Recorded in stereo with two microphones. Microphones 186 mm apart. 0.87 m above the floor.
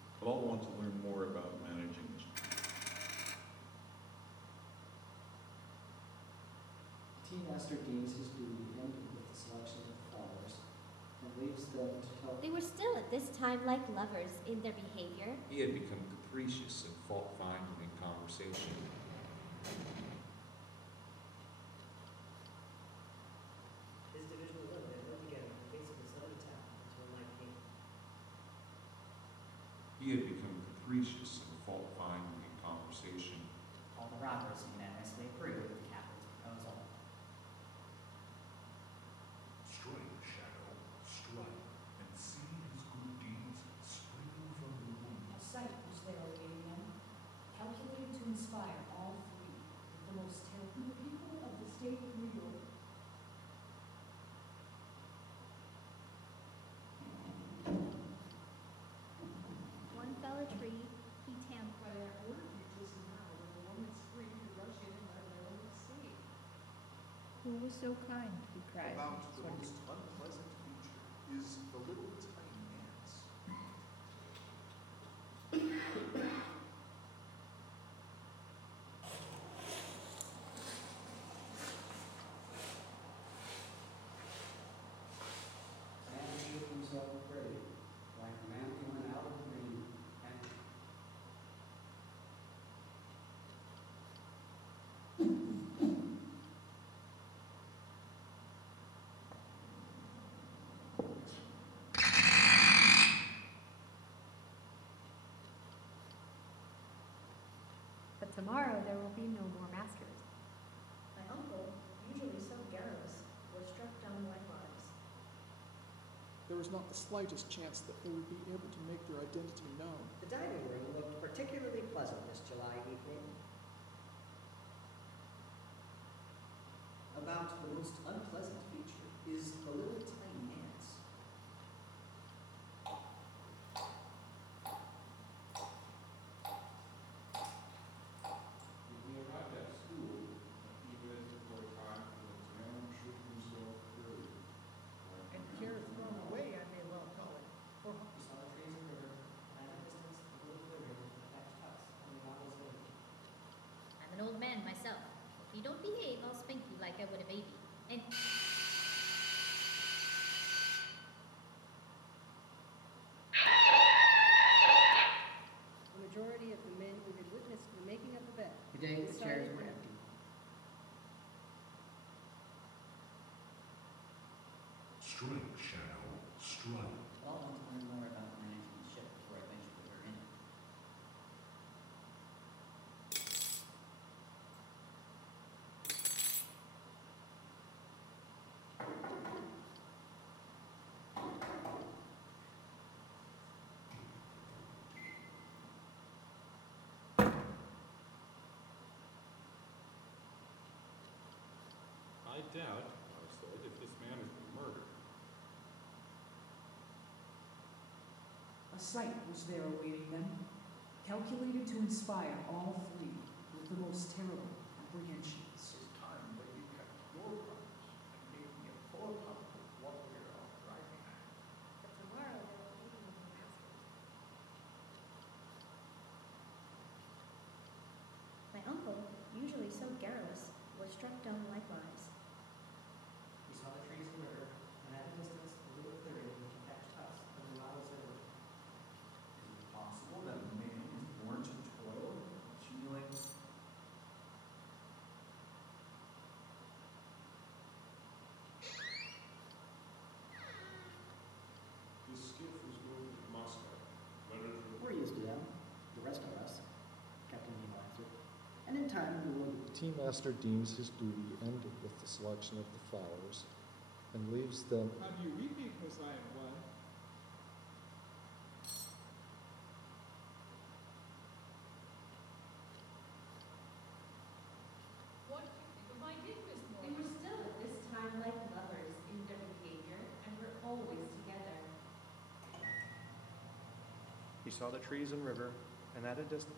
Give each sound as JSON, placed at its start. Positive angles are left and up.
{"t": 0.2, "sound": "a man speaking", "side_deg": -5, "distance_m": 1.6}
{"t": 2.4, "sound": "a dropped coin", "side_deg": 60, "distance_m": 0.6}
{"t": 7.2, "sound": "a man speaking", "side_deg": 0, "distance_m": 5.5}
{"t": 12.4, "sound": "a woman speaking", "side_deg": -30, "distance_m": 0.8}
{"t": 15.5, "sound": "a man speaking", "side_deg": 65, "distance_m": 1.2}
{"t": 18.5, "sound": "an explosion", "side_deg": -60, "distance_m": 1.0}
{"t": 24.1, "sound": "a man speaking", "side_deg": 50, "distance_m": 3.0}
{"t": 30.0, "sound": "a man speaking", "side_deg": -65, "distance_m": 1.6}
{"t": 34.0, "sound": "a man speaking", "side_deg": 0, "distance_m": 4.0}
{"t": 39.6, "sound": "a man speaking", "side_deg": 15, "distance_m": 2.5}
{"t": 45.3, "sound": "a woman speaking", "side_deg": -25, "distance_m": 3.5}
{"t": 50.8, "sound": "a woman speaking", "side_deg": 5, "distance_m": 5.5}
{"t": 57.0, "sound": "a sliding door", "side_deg": -40, "distance_m": 1.3}
{"t": 59.9, "sound": "a woman speaking", "side_deg": -10, "distance_m": 0.6}
{"t": 61.8, "sound": "a woman speaking", "side_deg": -10, "distance_m": 1.4}
{"t": 67.4, "sound": "a woman speaking", "side_deg": 45, "distance_m": 0.6}
{"t": 68.8, "sound": "a man speaking", "side_deg": 15, "distance_m": 2.0}
{"t": 73.5, "sound": "a cough", "side_deg": 70, "distance_m": 1.1}
{"t": 79.0, "sound": "footsteps", "side_deg": -30, "distance_m": 1.0}
{"t": 86.0, "sound": "a man speaking", "side_deg": 0, "distance_m": 4.5}
{"t": 90.4, "sound": "snoring", "side_deg": 20, "distance_m": 5.5}
{"t": 95.2, "sound": "a whoosh", "side_deg": 30, "distance_m": 1.2}
{"t": 99.3, "sound": "writing", "side_deg": 15, "distance_m": 1.0}
{"t": 108.2, "sound": "a woman speaking", "side_deg": 10, "distance_m": 0.8}
{"t": 111.2, "sound": "a woman speaking", "side_deg": 20, "distance_m": 3.0}
{"t": 116.5, "sound": "a woman speaking", "side_deg": -30, "distance_m": 0.5}
{"t": 120.2, "sound": "a man speaking", "side_deg": 50, "distance_m": 2.0}
{"t": 127.1, "sound": "a man speaking", "side_deg": 30, "distance_m": 2.5}
{"t": 132.8, "sound": "a running tap", "side_deg": -25, "distance_m": 3.5}
{"t": 138.9, "sound": "a man speaking", "side_deg": 0, "distance_m": 4.5}
{"t": 142.4, "sound": "a man speaking", "side_deg": -15, "distance_m": 5.5}
{"t": 145.3, "sound": "a woman speaking", "side_deg": -65, "distance_m": 1.1}
{"t": 148.1, "sound": "a man speaking", "side_deg": 25, "distance_m": 5.0}
{"t": 154.0, "sound": "a woman speaking", "side_deg": 65, "distance_m": 0.9}
{"t": 158.1, "sound": "a drill", "side_deg": -25, "distance_m": 5.0}
{"t": 163.3, "sound": "a scream", "side_deg": 75, "distance_m": 1.7}
{"t": 165.9, "sound": "a woman speaking", "side_deg": -45, "distance_m": 0.7}
{"t": 168.7, "sound": "a man speaking", "side_deg": -60, "distance_m": 0.8}
{"t": 175.0, "sound": "a man speaking", "side_deg": -40, "distance_m": 2.5}
{"t": 177.2, "sound": "a man speaking", "side_deg": -50, "distance_m": 2.0}
{"t": 183.1, "sound": "cutlery clinking", "side_deg": 75, "distance_m": 0.6}
{"t": 188.8, "sound": "knocking", "side_deg": 20, "distance_m": 4.0}
{"t": 194.9, "sound": "a microwave", "side_deg": -40, "distance_m": 2.5}
{"t": 197.2, "sound": "a door slam", "side_deg": -35, "distance_m": 0.5}
{"t": 202.2, "sound": "a man speaking", "side_deg": -35, "distance_m": 0.9}
{"t": 208.7, "sound": "a woman speaking", "side_deg": 20, "distance_m": 1.2}
{"t": 215.7, "sound": "a man speaking", "side_deg": 5, "distance_m": 3.0}
{"t": 221.8, "sound": "a woman speaking", "side_deg": 65, "distance_m": 1.3}
{"t": 228.5, "sound": "a woman speaking", "side_deg": -50, "distance_m": 1.3}
{"t": 233.5, "sound": "a man speaking", "side_deg": -20, "distance_m": 5.0}
{"t": 239.3, "sound": "a man speaking", "side_deg": -5, "distance_m": 5.0}
{"t": 243.1, "sound": "cutlery clinking", "side_deg": -80, "distance_m": 0.9}
{"t": 248.6, "sound": "a squeak", "side_deg": 60, "distance_m": 0.7}
{"t": 252.1, "sound": "a man speaking", "side_deg": 30, "distance_m": 3.5}
{"t": 254.8, "sound": "a man speaking", "side_deg": -55, "distance_m": 1.4}
{"t": 259.7, "sound": "a man speaking", "side_deg": -20, "distance_m": 0.5}
{"t": 265.0, "sound": "a woman speaking", "side_deg": -35, "distance_m": 1.3}
{"t": 268.6, "sound": "cutlery clinking", "side_deg": -5, "distance_m": 1.5}
{"t": 275.2, "sound": "a woman speaking", "side_deg": -20, "distance_m": 3.5}
{"t": 276.8, "sound": "a woman speaking", "side_deg": -20, "distance_m": 5.5}
{"t": 282.4, "sound": "a microwave", "side_deg": -35, "distance_m": 2.0}
{"t": 284.4, "sound": "a man speaking", "side_deg": 5, "distance_m": 0.6}